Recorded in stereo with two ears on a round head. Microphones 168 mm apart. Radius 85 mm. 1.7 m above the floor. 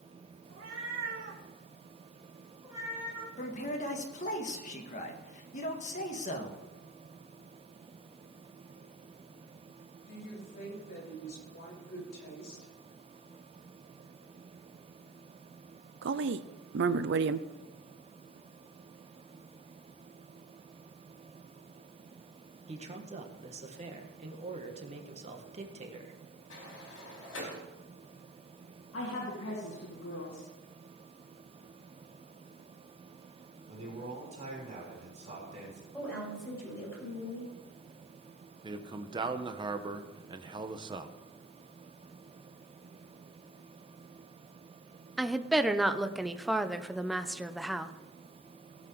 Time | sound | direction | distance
0.5 | a cat meowing | 70° right (ahead or behind) | 3 m
3.4 | a man speaking | 35° left (ahead or behind) | 1.8 m
10.1 | a woman speaking | 50° left (ahead or behind) | 6 m
16.0 | a woman speaking | 60° right (ahead or behind) | 0.6 m
22.7 | a man speaking | 35° right (ahead or behind) | 1.7 m
26.5 | a sliding door | 60° left (ahead or behind) | 5 m
28.9 | a woman speaking | 70° left (ahead or behind) | 2.5 m
33.7 | a man speaking | 35° right (ahead or behind) | 3.5 m
35.9 | a woman speaking | 10° left (ahead or behind) | 5.5 m
38.6 | a man speaking | 25° right (ahead or behind) | 0.9 m
45.2 | a woman speaking | centre (ahead or behind) | 0.6 m